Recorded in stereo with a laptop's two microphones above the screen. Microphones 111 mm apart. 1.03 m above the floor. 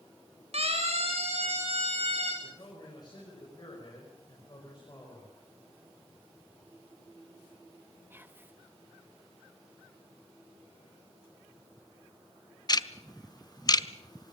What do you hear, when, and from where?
0.5 s a siren: 65° right (ahead or behind), 7 m; by 2.3 s 70° right (ahead or behind), 8 m
2.4 s a man speaking: 35° left (ahead or behind), 5.5 m
8.1 s whispering: 20° right (ahead or behind), 1.1 m
12.7 s ticking: 35° left (ahead or behind), 0.7 m